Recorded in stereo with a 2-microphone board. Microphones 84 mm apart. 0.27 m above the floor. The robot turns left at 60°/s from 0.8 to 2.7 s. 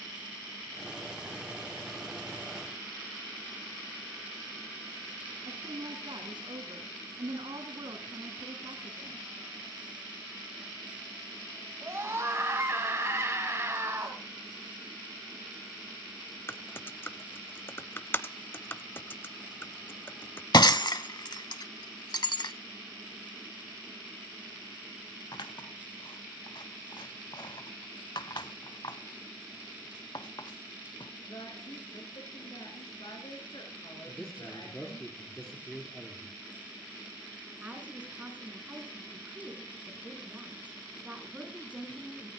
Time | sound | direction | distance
5.5 | a woman speaking | 70° right (ahead or behind) | 2.5 m
11.8 | a scream | 30° right (ahead or behind) | 1.9 m
16.5 | typing on a keyboard | 25° left (ahead or behind) | 0.6 m
20.5 | breaking glass | 55° left (ahead or behind) | 0.5 m
25.3 | scissors | 60° left (ahead or behind) | 0.6 m
31.2 | a woman speaking | 60° left (ahead or behind) | 3 m
34.1 | a man speaking | 5° left (ahead or behind) | 4 m
37.6 | a woman speaking | 15° right (ahead or behind) | 3.5 m